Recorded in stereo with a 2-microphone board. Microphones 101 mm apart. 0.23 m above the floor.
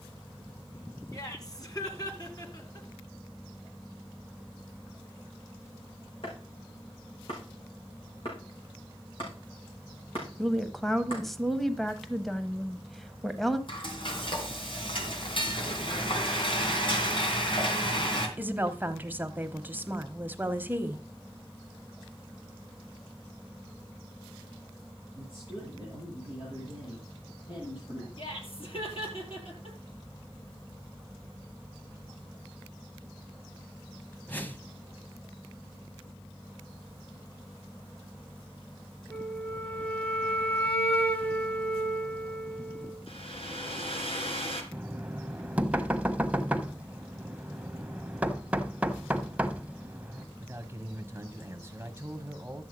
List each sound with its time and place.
1.1 s laughter: 35° left (ahead or behind), 1.8 m; by 2.9 s 45° left (ahead or behind), 3 m
6.2 s chopping: 65° left (ahead or behind), 7 m
10.4 s a woman speaking: centre (ahead or behind), 1.0 m
13.7 s frying: 55° left (ahead or behind), 3 m
18.4 s a woman speaking: 20° right (ahead or behind), 1.1 m
25.1 s a woman speaking: 60° left (ahead or behind), 6.5 m
28.2 s laughter: 65° left (ahead or behind), 4.5 m
34.3 s a whoosh: 20° left (ahead or behind), 1.1 m
39.1 s a flute: 15° left (ahead or behind), 1.3 m
43.1 s a hair dryer: 70° left (ahead or behind), 2.5 m
44.7 s knocking: 15° right (ahead or behind), 0.9 m
50.4 s a man speaking: 25° right (ahead or behind), 1.5 m